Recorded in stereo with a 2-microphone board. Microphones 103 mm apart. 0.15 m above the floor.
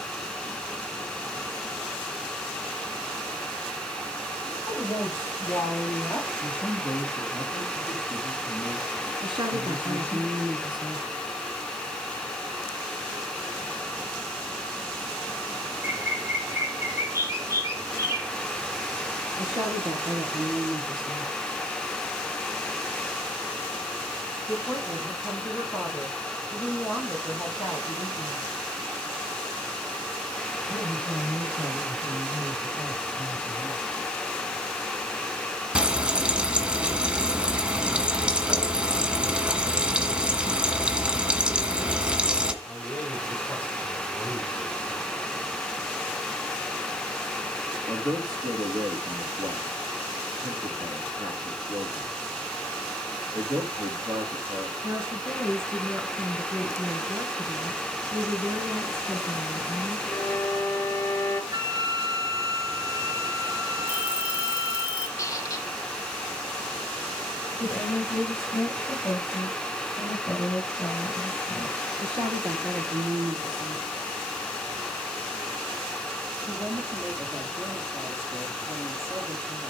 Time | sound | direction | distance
4.5 | a woman speaking | 25° left (ahead or behind) | 5 m
6.4 | a man speaking | 10° left (ahead or behind) | 2.5 m
9.2 | a woman speaking | 50° right (ahead or behind) | 1.6 m
15.8 | a bird | 25° right (ahead or behind) | 3.5 m
19.4 | a woman speaking | 50° right (ahead or behind) | 3 m
24.5 | a woman speaking | 5° right (ahead or behind) | 7.5 m
30.7 | a man speaking | 25° left (ahead or behind) | 4.5 m
35.8 | frying | 10° right (ahead or behind) | 1.5 m
42.6 | a man speaking | 15° left (ahead or behind) | 6 m
47.9 | a man speaking | 40° right (ahead or behind) | 4 m
54.8 | a woman speaking | 25° right (ahead or behind) | 1.3 m
60.1 | a violin | 20° left (ahead or behind) | 1.5 m
61.5 | a flute | 35° right (ahead or behind) | 3 m
63.9 | a phone ringing | 15° right (ahead or behind) | 2.5 m
65.2 | a squeak | 35° left (ahead or behind) | 0.6 m
67.5 | a woman speaking | 25° left (ahead or behind) | 5 m
72.0 | a woman speaking | 50° right (ahead or behind) | 3 m
76.5 | a woman speaking | 25° right (ahead or behind) | 3 m